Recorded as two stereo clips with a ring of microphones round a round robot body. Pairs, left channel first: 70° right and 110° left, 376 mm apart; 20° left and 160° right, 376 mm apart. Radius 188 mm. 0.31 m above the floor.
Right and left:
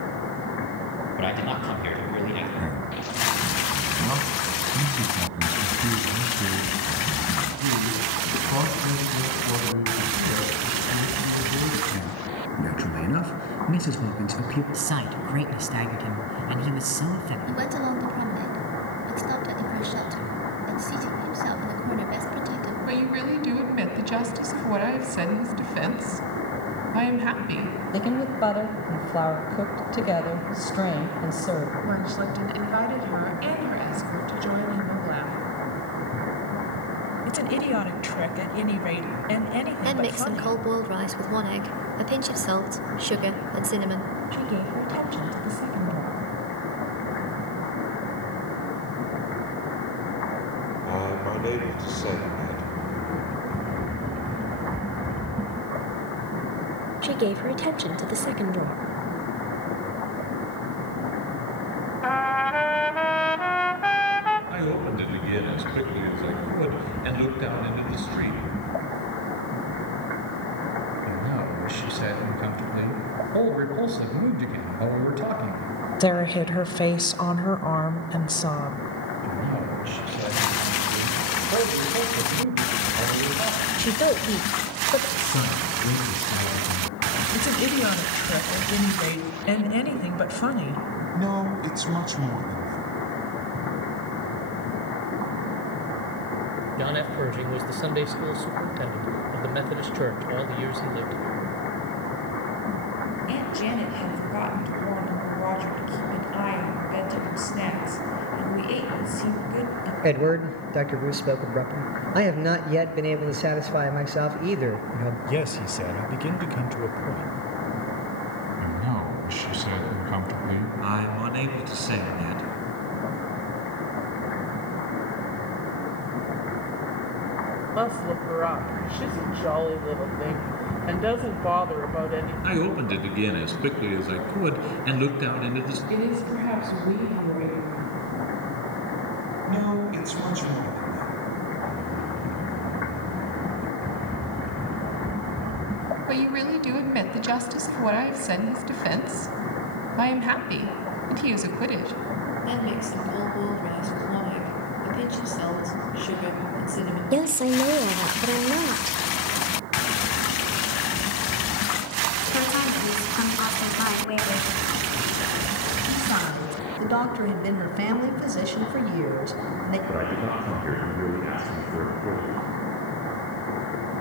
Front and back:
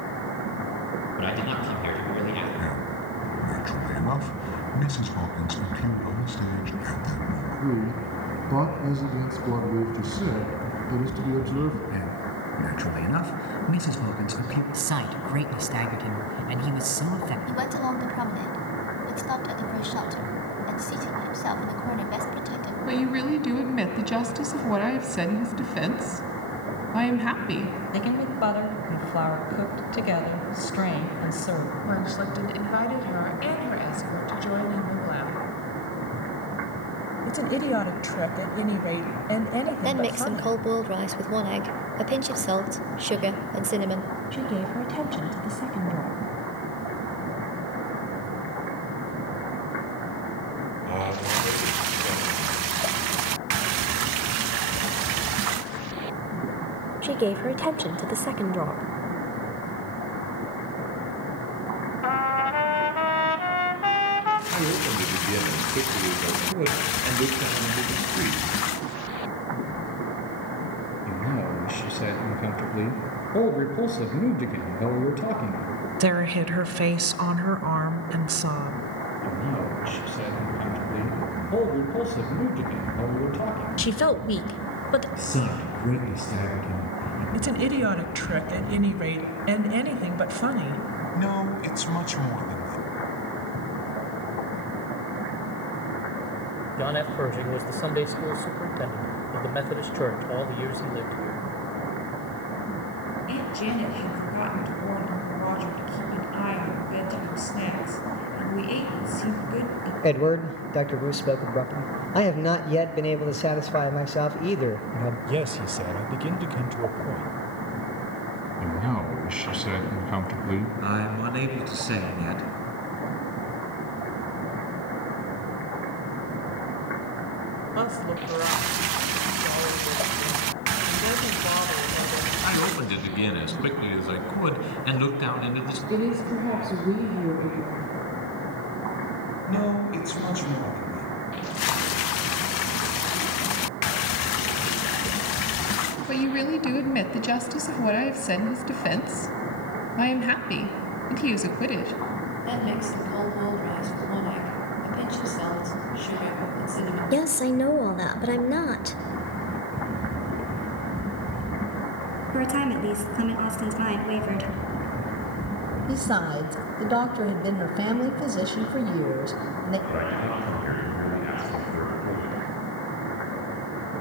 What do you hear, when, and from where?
1.2 s a man speaking: 30° right, 7.5 m; by 2.5 s 20° right, 8 m
2.6 s a man speaking: 25° left, 3 m
7.6 s a man speaking: 125° left, 2.5 m
11.9 s a man speaking: straight ahead, 3 m
14.7 s a man speaking: 160° left, 2 m
17.5 s a woman speaking: 50° left, 2 m
22.9 s a woman speaking: 115° left, 2.5 m
27.9 s a woman speaking: 10° left, 1.7 m
31.9 s a woman speaking: 70° left, 2 m
37.3 s a woman speaking: 55° right, 1.8 m
39.8 s a woman speaking: 140° left, 1.1 m
44.3 s a woman speaking: 110° left, 1.4 m
50.8 s a man speaking: 150° right, 6.5 m
57.0 s a woman speaking: 125° left, 1.1 m
62.0 s a trumpet: 20° left, 1.3 m
64.5 s a man speaking: 135° left, 5 m
71.1 s a man speaking: 90° left, 4.5 m
76.0 s a woman speaking: 140° right, 1.3 m
79.2 s a man speaking: 95° left, 7.5 m
83.8 s a woman speaking: 15° right, 1.1 m
85.2 s a man speaking: 50° right, 4.5 m
87.3 s a woman speaking: 110° right, 2 m
91.2 s a man speaking: 35° left, 1.8 m
96.8 s a man speaking: 100° left, 1.6 m
103.3 s a woman speaking: 30° right, 6 m
110.0 s a man speaking: 80° left, 1.0 m
115.3 s a man speaking: 100° right, 1.5 m
118.6 s a man speaking: 115° left, 3.5 m
120.8 s a man speaking: 140° left, 3 m
127.8 s a woman speaking: 165° right, 1.4 m
132.4 s a man speaking: 45° left, 3.5 m
135.9 s a woman speaking: 120° left, 5.5 m
139.5 s a man speaking: 70° left, 9 m
146.1 s a woman speaking: 90° left, 2 m
152.4 s a woman speaking: 10° right, 9 m
157.1 s a woman speaking: 65° left, 1.1 m
162.3 s a woman speaking: 90° right, 4 m
165.9 s a woman speaking: 125° left, 2 m
169.9 s a man speaking: 30° left, 6.5 m